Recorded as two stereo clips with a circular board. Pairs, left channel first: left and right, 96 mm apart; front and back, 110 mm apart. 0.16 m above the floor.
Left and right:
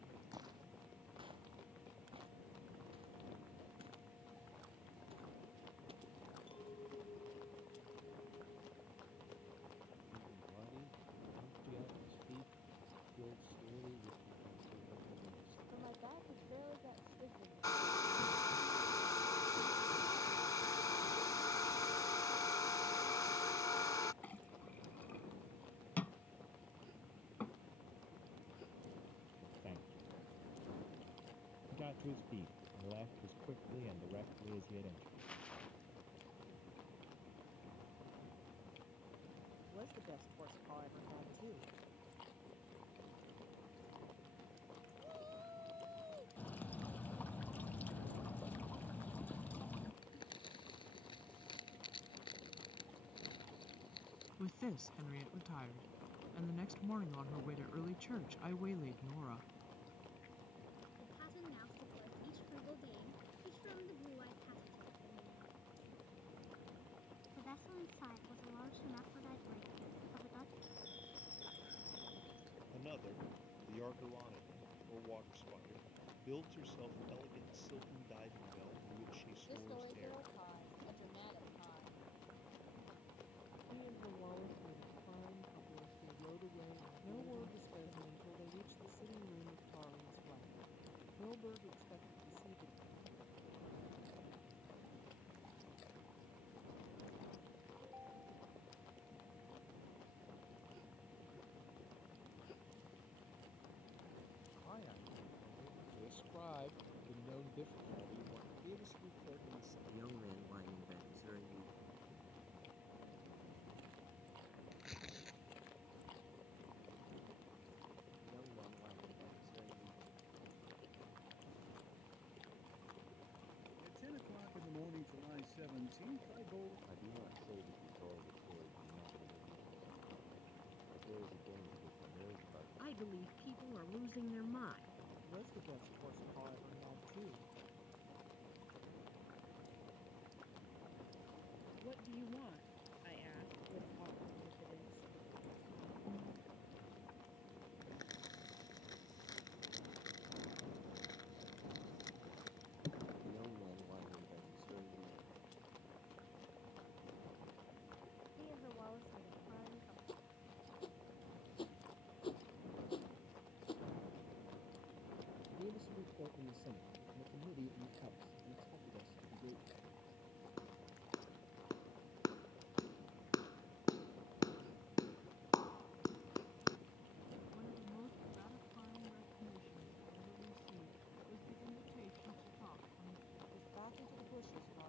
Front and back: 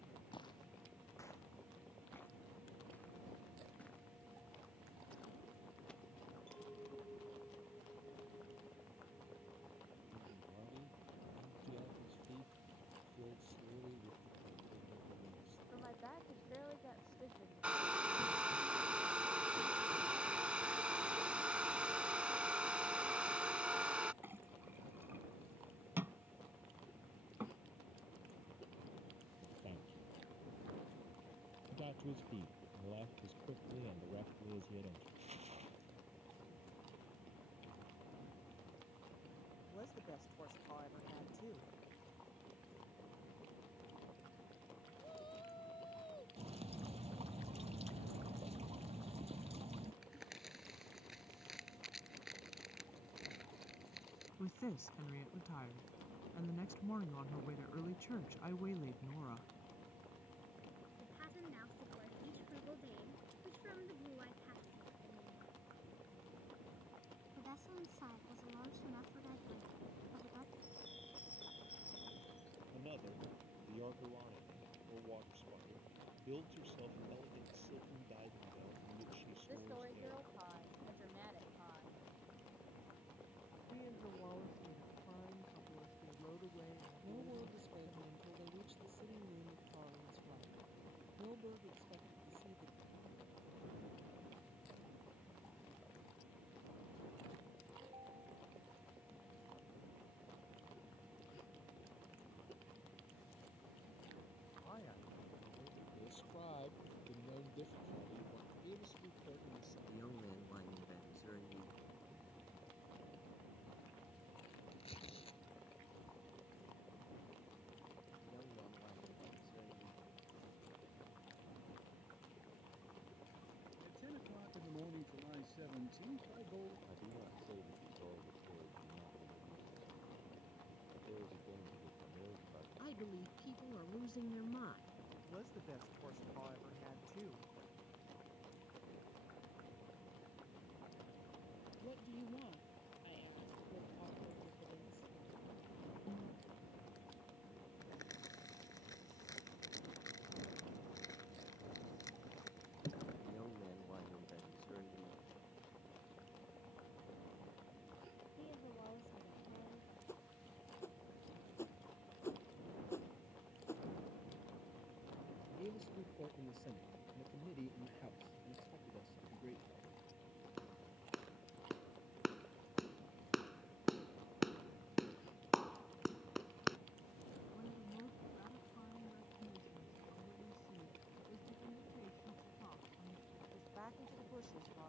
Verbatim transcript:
But my back is barely that stiffened. Thank you. He got to his feet and left as quickly and directly as he had entered. Was the best horse Paul ever had, too. With this, Henriette retired, and the next morning on her way to early church, I waylaid Nora. The pattern now supports each frugal game is from the blue-eyed pasture in the north. The vessel inside was a large hermaphrodite ring of a Dutch. Another, the Argeronida, or water spider, builds herself an elegant silken diving bell in which she soars there. The Story Girl Pie, a dramatic pie. She and her Wallace made a fine couple as they rode away. No word was spoken until they reached the sitting room of Tarling's wife. Milburgh expected to see the described the known difficulty of what appears to be taking the a young man lying in bed is very weak. A young man lying in bed is very weak. At ten o'clock in the morning from I seventeen, try gold. I do not say that the story the story do not believe, but there is a danger that the news part. I believe people are losing their mind. Was the best horse Paul ever had, too. What do you want? I asked with awkward diffidence. The young man lying in bed is very weak. He and her Wallace made a fine couple. Gave us a report in the Senate, and a committee in the House instructed us to be grateful. One of the most gratifying recognitions I ever received was the invitation to talk on the back into the bushes,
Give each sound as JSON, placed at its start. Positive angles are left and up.
{"t": 0.3, "sound": "footsteps", "azimuth_deg": -45}
{"t": 6.5, "sound": "a clink", "azimuth_deg": 80}
{"t": 10.1, "sound": "a man speaking", "azimuth_deg": -165}
{"t": 15.7, "sound": "a woman speaking", "azimuth_deg": -80}
{"t": 17.6, "sound": "a hair dryer", "azimuth_deg": 110}
{"t": 24.2, "sound": "a clink", "azimuth_deg": 140}
{"t": 29.4, "sound": "a man speaking", "azimuth_deg": -155}
{"t": 35.2, "sound": "crumpling", "azimuth_deg": 170}
{"t": 39.6, "sound": "a man speaking", "azimuth_deg": -55}
{"t": 45.0, "sound": "a shout", "azimuth_deg": -45}
{"t": 46.4, "sound": "dripping", "azimuth_deg": 160}
{"t": 50.0, "sound": "crumpling", "azimuth_deg": 95}
{"t": 54.4, "sound": "a woman speaking", "azimuth_deg": 20}
{"t": 61.0, "sound": "a woman speaking", "azimuth_deg": 110}
{"t": 67.4, "sound": "a woman speaking", "azimuth_deg": 150}
{"t": 70.6, "sound": "a bird", "azimuth_deg": -15}
{"t": 72.7, "sound": "a man speaking", "azimuth_deg": 180}
{"t": 79.5, "sound": "a woman speaking", "azimuth_deg": 105}
{"t": 83.7, "sound": "a woman speaking", "azimuth_deg": 65}
{"t": 87.0, "sound": "a woman speaking", "azimuth_deg": 155}
{"t": 97.8, "sound": "a ringtone", "azimuth_deg": -155}
{"t": 104.5, "sound": "a man speaking", "azimuth_deg": 55}
{"t": 106.0, "sound": "a man speaking", "azimuth_deg": 15}
{"t": 108.5, "sound": "a man speaking", "azimuth_deg": -45}
{"t": 109.9, "sound": "a man speaking", "azimuth_deg": -50}
{"t": 114.7, "sound": "tearing paper", "azimuth_deg": -5}
{"t": 118.2, "sound": "a man speaking", "azimuth_deg": -45}
{"t": 123.8, "sound": "a man speaking", "azimuth_deg": -135}
{"t": 126.9, "sound": "a man speaking", "azimuth_deg": -140}
{"t": 132.8, "sound": "a woman speaking", "azimuth_deg": 25}
{"t": 135.1, "sound": "a man speaking", "azimuth_deg": -95}
{"t": 141.8, "sound": "a woman speaking", "azimuth_deg": 20}
{"t": 146.1, "sound": "a snare drum", "azimuth_deg": -30}
{"t": 147.8, "sound": "crumpling", "azimuth_deg": 50}
{"t": 153.2, "sound": "a man speaking", "azimuth_deg": -80}
{"t": 158.4, "sound": "a woman speaking", "azimuth_deg": 20}
{"t": 160.1, "sound": "a whoosh", "azimuth_deg": 65}
{"t": 165.5, "sound": "a man speaking", "azimuth_deg": -85}
{"t": 170.6, "sound": "a clap", "azimuth_deg": 90}
{"t": 177.5, "sound": "a woman speaking", "azimuth_deg": 20}
{"t": 183.4, "sound": "a woman speaking", "azimuth_deg": 95}